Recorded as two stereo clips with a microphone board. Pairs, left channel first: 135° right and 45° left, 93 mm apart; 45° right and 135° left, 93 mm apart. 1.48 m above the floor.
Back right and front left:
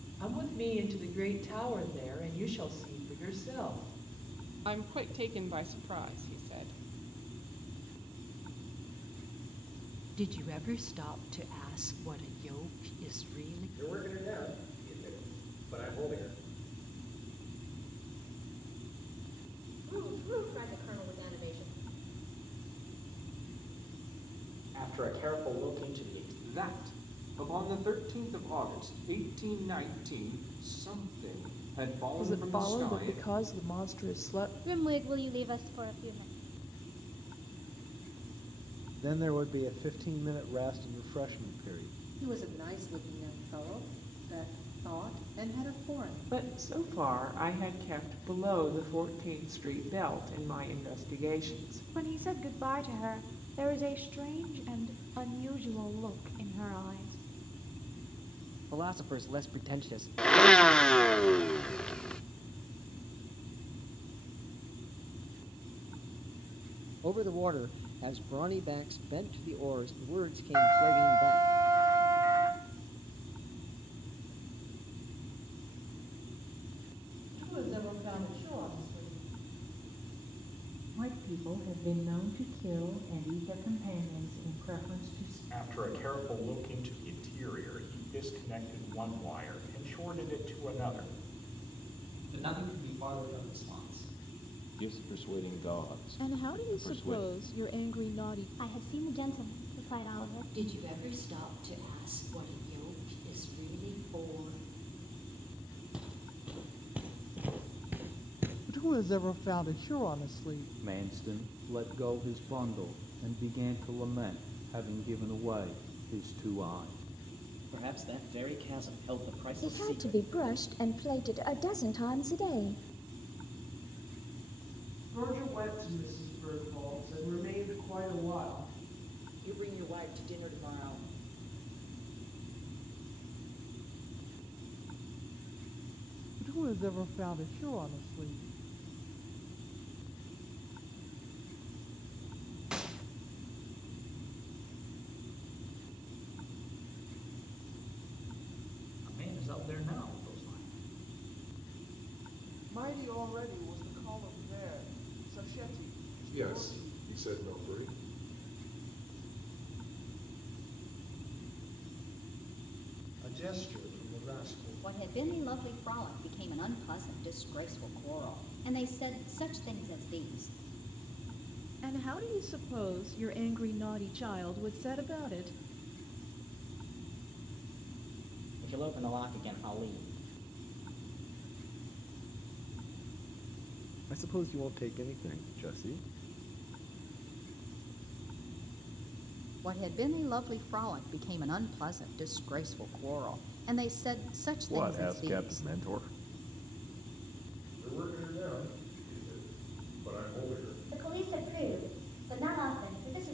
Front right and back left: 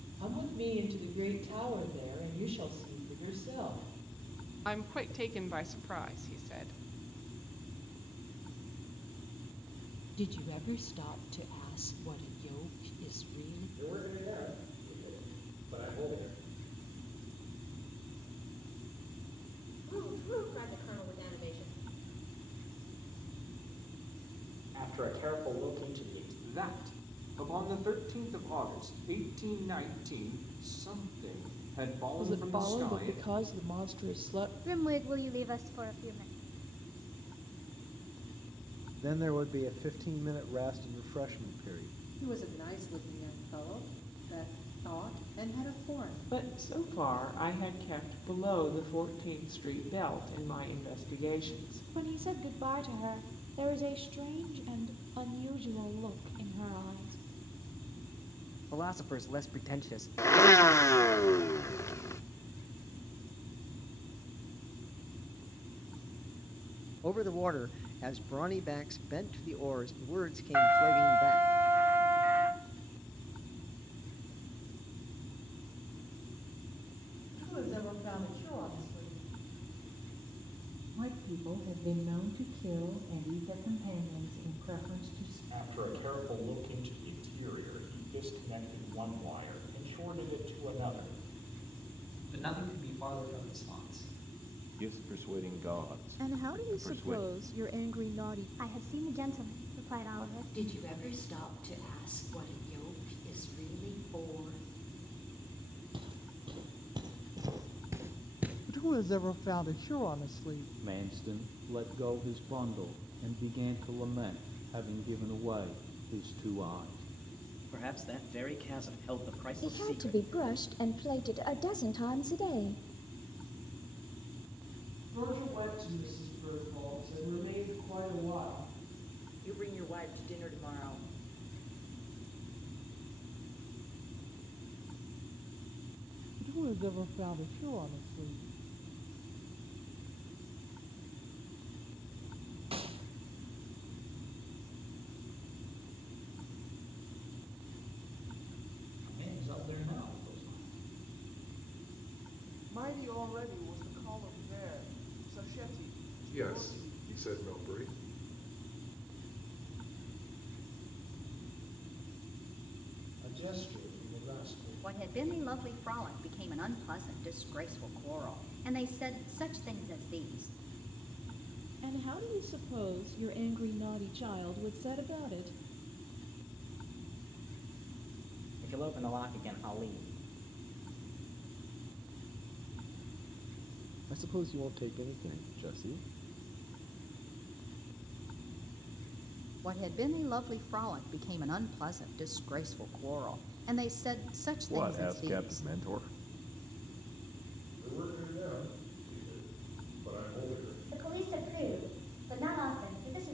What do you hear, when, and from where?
0.2 s a woman speaking: 135° left, 8 m
4.7 s a woman speaking: 45° left, 1.2 m
10.2 s a woman speaking: 35° right, 1.6 m
13.8 s a man speaking: 145° left, 6.5 m
19.9 s a woman speaking: straight ahead, 6.5 m
24.7 s a man speaking: 90° left, 5.5 m
26.4 s a man speaking: 85° left, 4.5 m
32.2 s a woman speaking: 165° left, 1.7 m
34.6 s a woman speaking: 80° left, 0.9 m
39.0 s a man speaking: 85° left, 1.1 m
42.2 s a woman speaking: straight ahead, 3.5 m
46.3 s a woman speaking: 10° right, 3 m
52.0 s a woman speaking: 115° left, 1.6 m
58.7 s a man speaking: 10° left, 1.0 m
60.2 s a blender: 60° right, 0.6 m
67.0 s a man speaking: 40° left, 0.7 m
70.5 s a trumpet: 75° left, 1.3 m
77.3 s a woman speaking: 15° left, 10 m
81.0 s a woman speaking: 100° left, 2.5 m
85.5 s a man speaking: 140° left, 8 m
92.3 s a man speaking: 45° left, 9 m
94.8 s a man speaking: 160° right, 1.6 m
96.2 s a woman speaking: 170° right, 0.5 m
98.6 s a woman speaking: 165° right, 2 m
100.5 s a woman speaking: 35° left, 6 m
105.9 s footsteps: 125° left, 3 m; by 108.6 s 75° left, 1.6 m
108.7 s a woman speaking: 90° right, 0.7 m
110.8 s a man speaking: 95° left, 1.2 m
117.7 s a man speaking: 35° left, 3 m
119.6 s a woman speaking: 85° right, 1.5 m
125.1 s a woman speaking: 110° left, 9.5 m
129.4 s a woman speaking: 25° left, 4 m
136.4 s a woman speaking: 125° left, 0.6 m
142.7 s a gunshot: 125° left, 1.2 m
149.1 s a man speaking: 140° left, 8.5 m
152.7 s a woman speaking: 85° left, 3.5 m
156.3 s a man speaking: 30° left, 5 m
163.2 s a man speaking: 130° left, 6.5 m
164.8 s a woman speaking: 145° right, 3.5 m
171.8 s a woman speaking: 125° left, 1.6 m
178.6 s a man speaking: 75° left, 3 m
184.1 s a man speaking: 160° left, 0.8 m
189.6 s a woman speaking: 90° left, 1.0 m
194.7 s a man speaking: 90° left, 0.7 m
197.8 s a man speaking: 105° left, 9 m
200.9 s a woman speaking: 85° left, 8 m